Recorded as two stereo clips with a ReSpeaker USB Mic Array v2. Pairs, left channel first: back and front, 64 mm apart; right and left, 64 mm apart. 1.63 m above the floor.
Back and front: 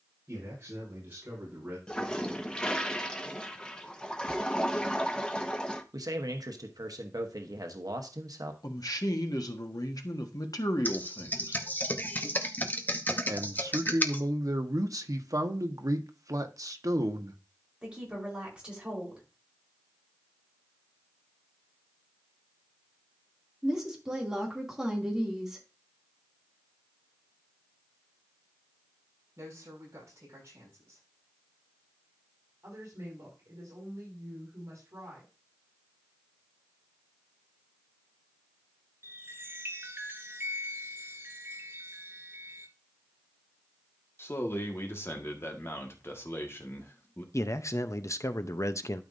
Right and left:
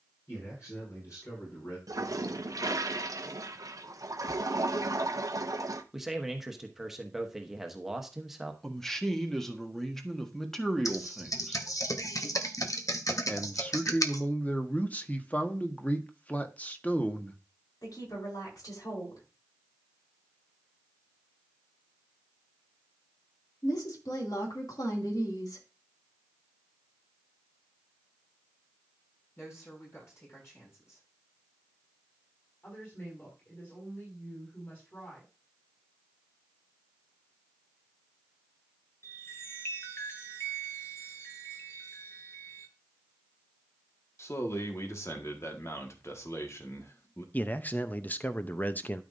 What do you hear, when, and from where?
0.3 s a man speaking: 45° right, 6 m; by 1.8 s 65° right, 5 m
1.9 s a toilet flushing: 105° left, 0.8 m
5.9 s a man speaking: 5° left, 1.1 m
8.6 s a man speaking: 170° right, 1.3 m
10.8 s typing on a keyboard: 120° right, 1.1 m
13.3 s a man speaking: 25° right, 1.1 m
17.8 s a woman speaking: 70° right, 4 m
23.6 s a woman speaking: 80° right, 2.5 m
29.4 s a woman speaking: 45° right, 6.5 m
32.6 s a woman speaking: 35° right, 5.5 m
39.0 s a chime: 45° right, 1.2 m
44.2 s a man speaking: 130° right, 1.6 m
47.3 s a man speaking: 150° right, 0.6 m